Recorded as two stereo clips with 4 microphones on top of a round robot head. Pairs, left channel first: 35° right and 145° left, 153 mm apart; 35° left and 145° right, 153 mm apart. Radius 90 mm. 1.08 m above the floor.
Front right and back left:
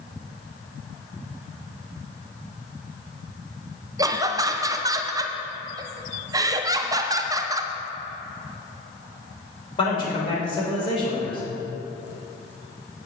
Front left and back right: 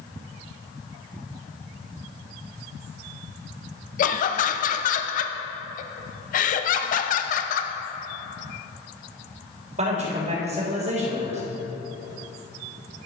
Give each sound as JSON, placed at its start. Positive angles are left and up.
{"t": 4.0, "sound": "laughter", "azimuth_deg": 75, "distance_m": 0.8}
{"t": 9.8, "sound": "a man speaking", "azimuth_deg": -95, "distance_m": 3.5}